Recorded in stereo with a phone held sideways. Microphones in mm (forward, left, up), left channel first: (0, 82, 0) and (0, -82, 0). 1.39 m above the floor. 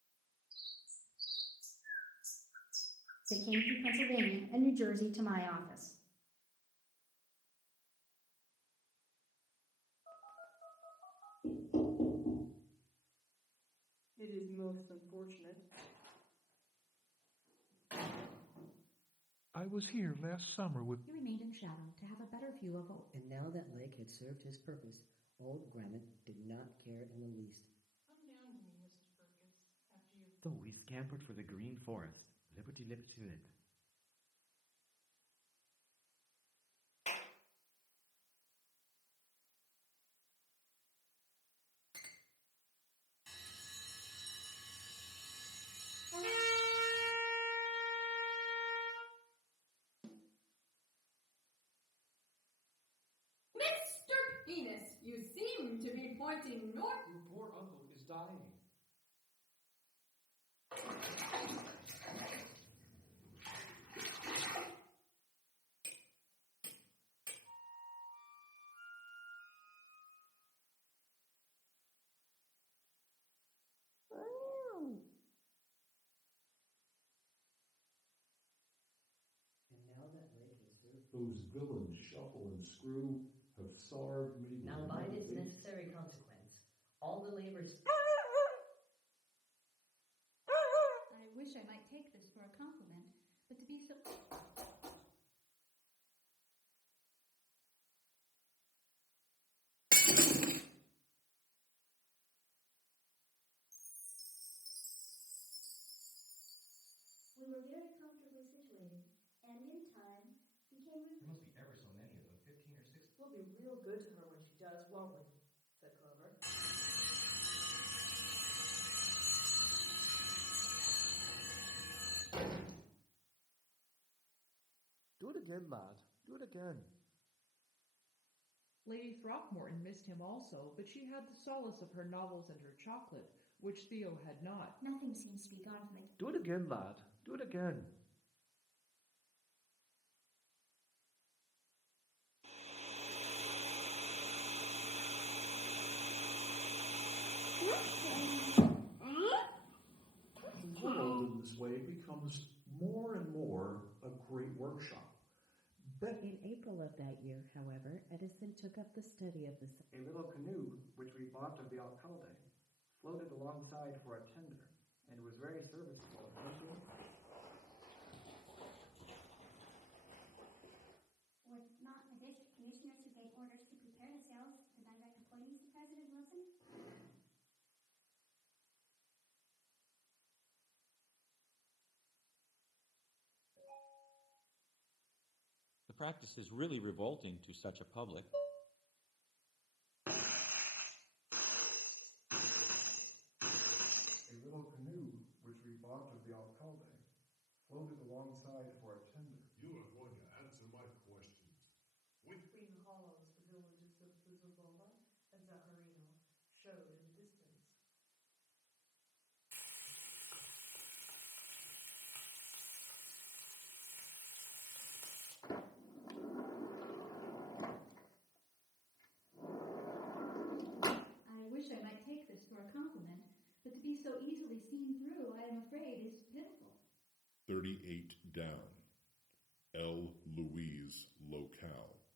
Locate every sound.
0.5 s a bird: 80° right, 1.5 m
3.3 s a woman speaking: 20° right (ahead or behind), 2.5 m
10.1 s a phone buzzing: 55° left (ahead or behind), 2 m
11.4 s knocking: 50° left (ahead or behind), 1.3 m
14.2 s a woman speaking: 15° left (ahead or behind), 3 m
15.7 s a door slam: 15° right (ahead or behind), 7.5 m
19.5 s a man speaking: 10° left (ahead or behind), 0.5 m
21.1 s a woman speaking: 75° left (ahead or behind), 0.9 m
23.1 s a man speaking: 70° right (ahead or behind), 1.2 m
28.1 s a woman speaking: 5° left (ahead or behind), 6 m
30.4 s a man speaking: 10° right (ahead or behind), 0.8 m
37.1 s a clap: 50° left (ahead or behind), 0.9 m
41.9 s a clink: 25° right (ahead or behind), 1.3 m
43.3 s a bell: centre (ahead or behind), 3.5 m
46.1 s a trumpet: 65° left (ahead or behind), 4 m
50.0 s a snare drum: 5° right (ahead or behind), 1.4 m
53.5 s a shout: 40° left (ahead or behind), 2.5 m
57.0 s a man speaking: 35° right (ahead or behind), 3 m
60.7 s a splash: 10° right (ahead or behind), 5 m
65.8 s hammering: 30° right (ahead or behind), 6.5 m
67.5 s a flute: 65° right (ahead or behind), 2.5 m
74.1 s a cat meowing: 5° left (ahead or behind), 0.8 m
79.7 s a man speaking: 75° left (ahead or behind), 3.5 m
81.1 s a man speaking: 15° left (ahead or behind), 3 m
84.6 s a man speaking: 10° right (ahead or behind), 6.5 m
87.9 s a dog barking: 20° left (ahead or behind), 1.0 m
91.1 s a woman speaking: 80° right, 2 m
94.0 s running footsteps: 15° right (ahead or behind), 8 m
99.9 s breaking glass: 65° right (ahead or behind), 1.5 m
103.7 s a chime: centre (ahead or behind), 2.5 m
107.4 s a woman speaking: 35° right (ahead or behind), 4 m
111.2 s a man speaking: 10° right (ahead or behind), 8.5 m
113.2 s a woman speaking: 30° right (ahead or behind), 5 m
116.4 s a bell: 15° left (ahead or behind), 5 m
122.3 s a door slam: 30° right (ahead or behind), 5 m
125.2 s a man speaking: 25° right (ahead or behind), 0.6 m
128.9 s a woman speaking: 75° left (ahead or behind), 0.9 m
134.8 s a woman speaking: 85° right, 2 m
136.2 s a man speaking: 5° left (ahead or behind), 1.2 m
142.4 s a hair dryer: 40° right (ahead or behind), 0.7 m
147.6 s a child speaking: 30° left (ahead or behind), 0.7 m
150.6 s a man speaking: 15° right (ahead or behind), 1.9 m
156.2 s a woman speaking: 75° right (ahead or behind), 0.7 m
159.9 s a man speaking: 5° left (ahead or behind), 2.5 m
166.0 s footsteps: 5° left (ahead or behind), 3.5 m; by 170.9 s 60° left (ahead or behind), 2.5 m
171.4 s a woman speaking: 15° right (ahead or behind), 7.5 m
176.6 s a drawer: 25° left (ahead or behind), 2.5 m
183.6 s a ringtone: 55° right (ahead or behind), 6.5 m
185.9 s a man speaking: 35° left (ahead or behind), 0.5 m
188.3 s dishes clattering: 35° left (ahead or behind), 1.4 m
190.1 s breaking glass: 15° right (ahead or behind), 2.5 m
194.3 s a man speaking: 20° right (ahead or behind), 7 m
199.6 s a man speaking: 85° left, 4 m
202.5 s a woman speaking: 20° right (ahead or behind), 6 m
209.5 s frying: 15° right (ahead or behind), 3 m
215.4 s a sliding door: 25° left (ahead or behind), 1.0 m
221.2 s a woman speaking: 80° left, 2.5 m
227.5 s a man speaking: 55° left (ahead or behind), 0.8 m